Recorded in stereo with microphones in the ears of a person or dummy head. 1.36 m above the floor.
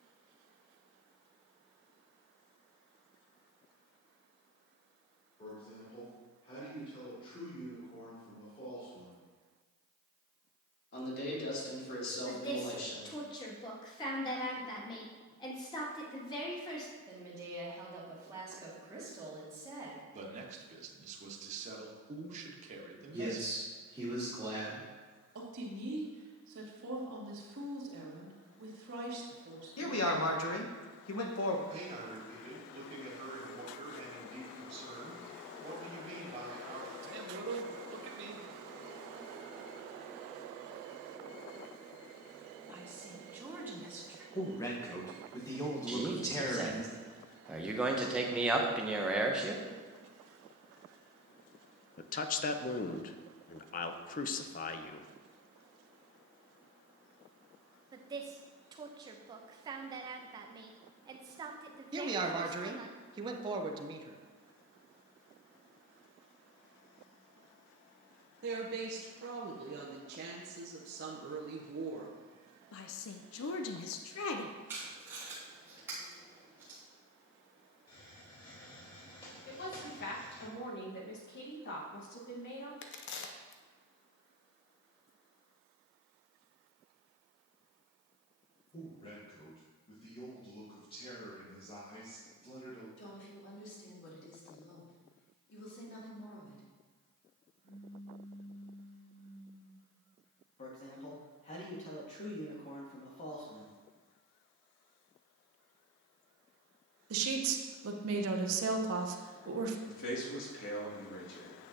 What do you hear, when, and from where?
5.4 s a man speaking: 30° left (ahead or behind), 3 m
10.9 s a man speaking: 60° left (ahead or behind), 3 m
12.2 s a woman speaking: 25° left (ahead or behind), 2.5 m
17.1 s a woman speaking: 20° right (ahead or behind), 2 m
20.1 s a man speaking: 40° right (ahead or behind), 1.4 m
23.1 s a man speaking: 10° right (ahead or behind), 2.5 m
25.4 s a woman speaking: 80° right, 2.5 m
29.8 s a man speaking: 85° left, 1.2 m
31.7 s a man speaking: 30° right (ahead or behind), 2.5 m
37.0 s a man speaking: 70° right (ahead or behind), 1.3 m
42.7 s a woman speaking: 10° right (ahead or behind), 1.1 m
44.3 s a man speaking: 20° left (ahead or behind), 1.1 m
45.9 s a man speaking: 5° right (ahead or behind), 0.6 m
52.0 s a man speaking: 40° left (ahead or behind), 0.5 m
57.9 s a woman speaking: 25° right (ahead or behind), 0.8 m
61.9 s a man speaking: 30° right (ahead or behind), 0.7 m
68.4 s a woman speaking: 55° right (ahead or behind), 1.0 m
72.7 s a woman speaking: 70° left (ahead or behind), 0.6 m
74.7 s tape being pulled: 15° right (ahead or behind), 1.8 m
77.9 s a hiss: 25° left (ahead or behind), 3 m
79.5 s a woman speaking: 60° left (ahead or behind), 1.5 m
82.8 s a crack: 65° left (ahead or behind), 0.7 m
88.7 s a man speaking: 30° left (ahead or behind), 1.4 m
93.0 s a woman speaking: 65° left (ahead or behind), 3.5 m
97.6 s a pop: 65° left (ahead or behind), 1.7 m
100.6 s a man speaking: 35° left (ahead or behind), 1.7 m
107.1 s a woman speaking: 80° right, 1.0 m
109.9 s a man speaking: 65° left (ahead or behind), 2 m